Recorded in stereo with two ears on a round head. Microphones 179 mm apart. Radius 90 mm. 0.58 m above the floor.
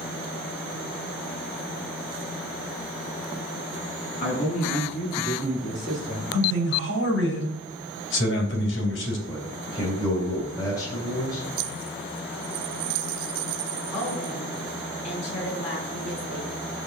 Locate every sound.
4.2 s a man speaking: 40° left (ahead or behind), 5.5 m
6.3 s a man speaking: 70° left (ahead or behind), 3 m
9.3 s a man speaking: 20° left (ahead or behind), 4 m
13.9 s a woman speaking: 35° left (ahead or behind), 4.5 m